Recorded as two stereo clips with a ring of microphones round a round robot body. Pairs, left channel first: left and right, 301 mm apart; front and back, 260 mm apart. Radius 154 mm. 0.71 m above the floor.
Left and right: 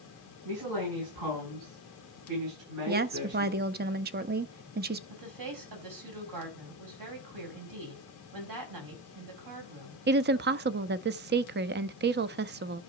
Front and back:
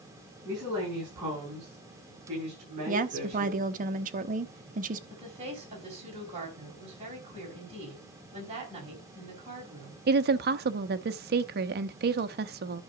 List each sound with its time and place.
0.5 s a woman speaking: 100° right, 6.5 m; by 3.6 s 110° right, 7.5 m
2.9 s a woman speaking: 135° right, 0.8 m
5.1 s a woman speaking: 110° right, 5 m
10.1 s a woman speaking: 135° right, 0.6 m